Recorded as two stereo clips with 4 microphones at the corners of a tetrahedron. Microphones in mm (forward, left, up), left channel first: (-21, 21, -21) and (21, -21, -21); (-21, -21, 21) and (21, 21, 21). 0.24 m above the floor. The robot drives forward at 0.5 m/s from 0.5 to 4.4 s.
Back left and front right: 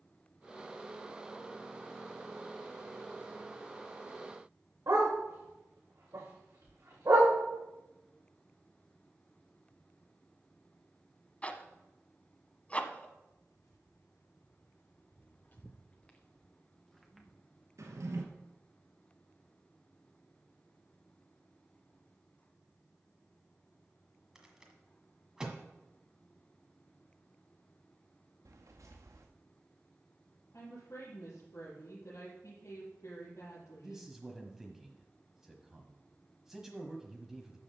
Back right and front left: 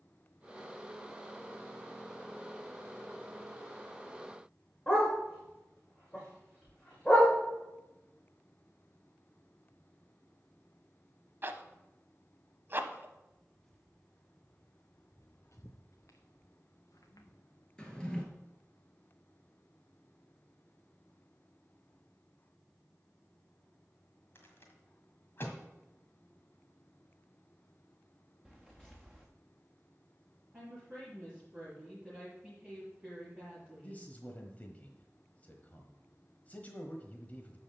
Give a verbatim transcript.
I'm afraid, Miss Brody, that I've behaved very badly. This is what I'm thinking, said Colin. Since you are working here a day for the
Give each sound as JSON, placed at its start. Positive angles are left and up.
{"t": 4.9, "sound": "a dog barking", "azimuth_deg": -65, "distance_m": 6.0}
{"t": 11.4, "sound": "a zipper", "azimuth_deg": 80, "distance_m": 0.9}
{"t": 13.3, "sound": "footsteps", "azimuth_deg": 145, "distance_m": 1.9}
{"t": 17.8, "sound": "a drawer", "azimuth_deg": -60, "distance_m": 1.9}
{"t": 24.4, "sound": "a rattle", "azimuth_deg": -120, "distance_m": 1.7}
{"t": 28.4, "sound": "footsteps", "azimuth_deg": -50, "distance_m": 2.0}
{"t": 30.5, "sound": "a woman speaking", "azimuth_deg": 120, "distance_m": 5.0}
{"t": 33.8, "sound": "a man speaking", "azimuth_deg": -120, "distance_m": 1.1}